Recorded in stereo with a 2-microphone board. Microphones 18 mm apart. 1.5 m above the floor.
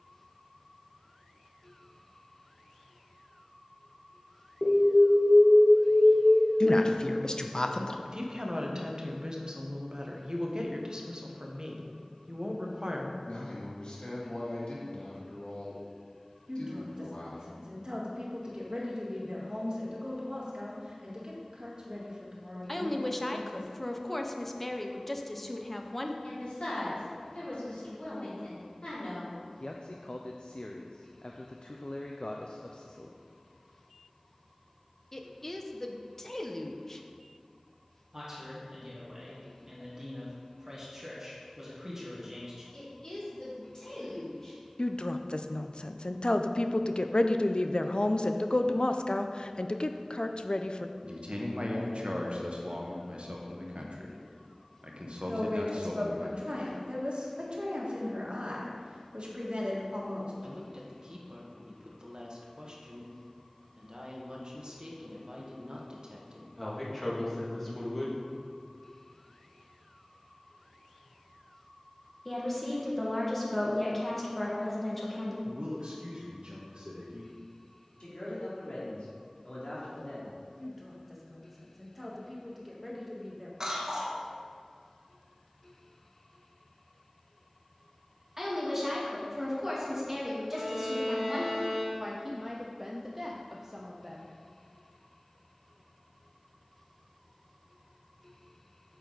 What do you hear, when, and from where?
4.6 s an alarm: 65° left (ahead or behind), 2.5 m
6.6 s a man speaking: 40° left (ahead or behind), 0.7 m
8.1 s a woman speaking: 40° right (ahead or behind), 1.2 m
13.2 s a man speaking: 55° left (ahead or behind), 2.5 m
16.5 s a woman speaking: 50° right (ahead or behind), 1.8 m
22.7 s a woman speaking: 10° left (ahead or behind), 0.7 m
26.2 s a woman speaking: 80° left, 3.5 m
29.6 s a man speaking: 60° left (ahead or behind), 0.5 m
35.1 s a woman speaking: 20° left (ahead or behind), 0.8 m
38.1 s a man speaking: 25° right (ahead or behind), 1.7 m
42.7 s a woman speaking: 35° left (ahead or behind), 3.5 m
44.8 s a woman speaking: 55° left (ahead or behind), 0.5 m
51.0 s a man speaking: 80° right, 1.3 m
55.3 s a woman speaking: 75° right (ahead or behind), 1.8 m
60.4 s a woman speaking: 45° right (ahead or behind), 1.5 m
66.5 s a man speaking: 10° left (ahead or behind), 2 m
72.2 s a woman speaking: 10° left (ahead or behind), 1.9 m
75.5 s a man speaking: 70° right (ahead or behind), 1.0 m
78.0 s a man speaking: 80° left, 3 m
80.6 s a woman speaking: centre (ahead or behind), 1.6 m
83.6 s a cough: 35° right (ahead or behind), 1.9 m
88.4 s a woman speaking: 20° right (ahead or behind), 2.5 m
90.5 s a violin: 25° right (ahead or behind), 3 m
91.9 s a woman speaking: 15° right (ahead or behind), 0.6 m